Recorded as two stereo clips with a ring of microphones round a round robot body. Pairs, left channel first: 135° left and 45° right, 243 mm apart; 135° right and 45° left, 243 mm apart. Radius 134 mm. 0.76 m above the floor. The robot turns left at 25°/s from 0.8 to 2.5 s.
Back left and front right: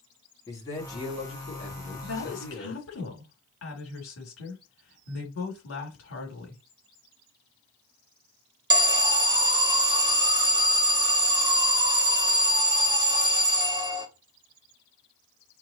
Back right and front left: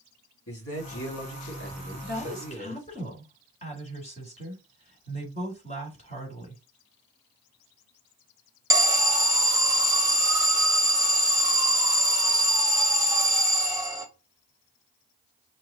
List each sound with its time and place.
0.5 s a man speaking: 150° right, 2.5 m; by 3.0 s 170° left, 2.5 m
2.0 s a woman speaking: 175° left, 3 m; by 6.6 s 160° left, 3 m
8.7 s an alarm: 10° right, 1.7 m